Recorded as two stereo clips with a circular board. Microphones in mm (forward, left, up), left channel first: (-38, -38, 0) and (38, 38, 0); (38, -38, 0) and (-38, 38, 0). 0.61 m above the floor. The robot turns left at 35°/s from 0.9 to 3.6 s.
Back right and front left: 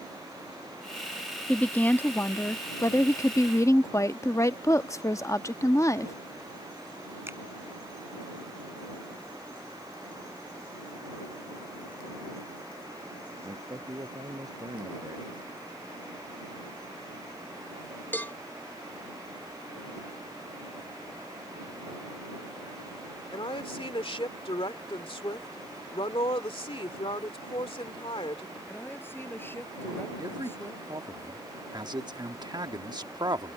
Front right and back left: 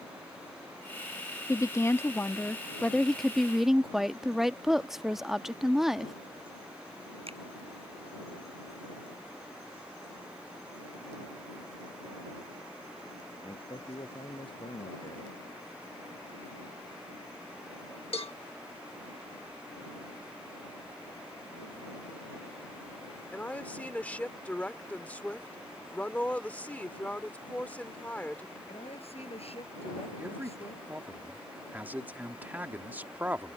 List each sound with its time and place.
1.5 s a woman speaking: 70° right; by 6.1 s 145° right
7.3 s a finger snap: 110° left
13.4 s a man speaking: 10° right
18.1 s a cowbell: 65° right
23.3 s a woman speaking: 120° right
28.7 s a woman speaking: 65° right
30.2 s a man speaking: 70° left